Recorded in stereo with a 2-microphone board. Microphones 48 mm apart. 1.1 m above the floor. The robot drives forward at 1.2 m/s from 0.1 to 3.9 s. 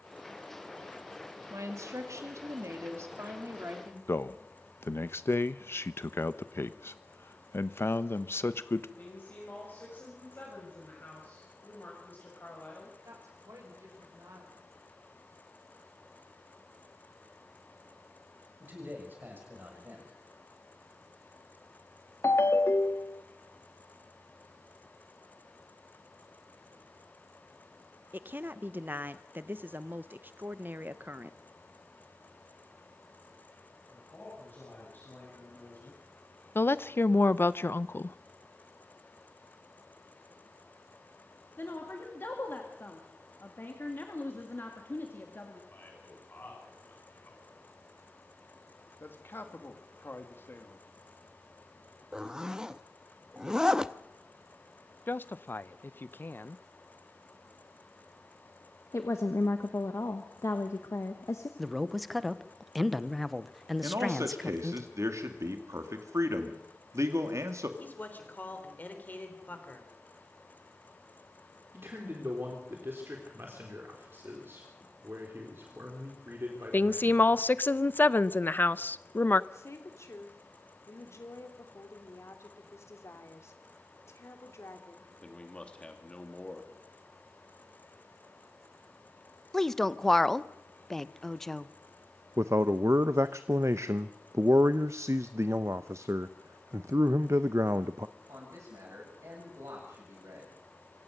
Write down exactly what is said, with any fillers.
My instruction to the natives finally ripened. So, the next day she took out the pigs, and found them such good... Didn't seem all sixes and sevens in the house, remarked Mister Carlyle. That's quite a different matter. Two days passed without event. It cannot be denied that this is a most extraordinary occurrence. Now let's hear more about your uncle. Then offer him double that sum. A banker never loses an opportunity of doubling. That's capital, cried the sailor. Justify it if you can. It wasn't remarkable at all, Dolly declared. As if the rope was cut up and unraveled, and the in strands cut. In all such cases, into... there should be perfect freedom, legal and so. He's what you call an educated fucker. He turned into one of the district messenger offices, where he was warmly greeted by. Things seem all sixes and sevens in the house. Remark. Say the truth, in the joy of beholding the object of his desires, a terrible dragon. Then we must have no more. Please don't quarrel, begged Ojo. Without a word of explanation, the warriors seized the young officer and threw him to the ground upon... On this matter, and the block should be read.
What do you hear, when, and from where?
1.5 s a woman speaking: 70° right (ahead or behind), 3 m; by 4.0 s 50° right (ahead or behind), 3.5 m
4.1 s a man speaking: 55° left (ahead or behind), 0.9 m
9.0 s a woman speaking: 40° left (ahead or behind), 6.5 m
13.0 s a woman speaking: 80° right, 6.5 m
18.6 s a man speaking: 40° right (ahead or behind), 7 m
22.2 s a ringtone: 65° left (ahead or behind), 0.9 m
28.1 s a woman speaking: 40° right (ahead or behind), 0.7 m
33.9 s a man speaking: 40° left (ahead or behind), 7.5 m
36.5 s a woman speaking: 50° left (ahead or behind), 0.7 m
41.6 s a woman speaking: 45° left (ahead or behind), 2.5 m
45.7 s a man speaking: 45° left (ahead or behind), 9 m
49.0 s a man speaking: 50° left (ahead or behind), 2.5 m
52.1 s a zipper: 15° right (ahead or behind), 0.6 m
55.1 s a man speaking: 45° left (ahead or behind), 0.7 m
58.9 s a woman speaking: 70° left (ahead or behind), 1.3 m
61.6 s a man speaking: centre (ahead or behind), 0.9 m
63.8 s a man speaking: 80° right, 1.8 m
67.8 s a man speaking: 35° left (ahead or behind), 3.5 m
71.7 s a man speaking: 50° right (ahead or behind), 3.5 m
76.7 s a woman speaking: 40° left (ahead or behind), 0.6 m
79.5 s a woman speaking: 65° left (ahead or behind), 3 m
85.2 s a man speaking: 20° left (ahead or behind), 2.5 m
89.5 s a woman speaking: 5° left (ahead or behind), 0.6 m
92.4 s a man speaking: 70° right (ahead or behind), 0.6 m
98.2 s a man speaking: 85° right, 8 m